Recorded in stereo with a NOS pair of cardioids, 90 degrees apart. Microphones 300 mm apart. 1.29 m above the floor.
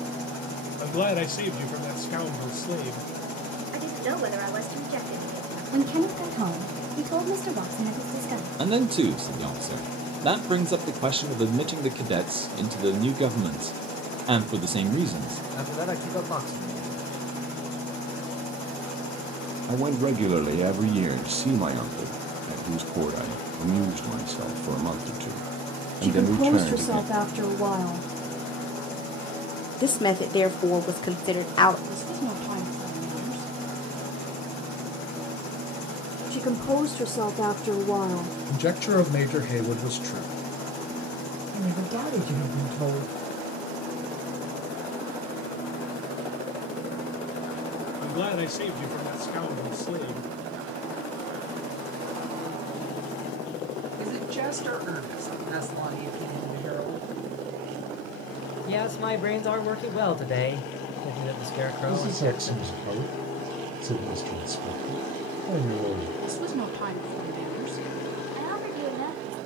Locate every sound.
0.8 s a man speaking: 30° left, 0.8 m
3.7 s a woman speaking: 45° right, 1.0 m
5.7 s a woman speaking: 30° right, 1.2 m
8.6 s a man speaking: 20° right, 0.6 m
15.6 s a man speaking: 10° left, 0.7 m
19.7 s a man speaking: 20° right, 0.6 m
26.0 s a woman speaking: 5° right, 0.9 m
29.8 s a woman speaking: 15° left, 0.6 m
31.9 s a woman speaking: 25° right, 1.2 m
36.3 s a woman speaking: 10° left, 0.6 m
38.5 s a man speaking: 35° left, 0.8 m
41.5 s a woman speaking: 25° right, 1.1 m
48.0 s a man speaking: 50° left, 0.7 m
54.0 s a woman speaking: 45° right, 1.1 m
58.7 s a man speaking: 40° left, 0.7 m
61.9 s a man speaking: 30° right, 1.2 m
66.2 s a woman speaking: 45° right, 1.0 m
68.3 s a woman speaking: 50° right, 1.1 m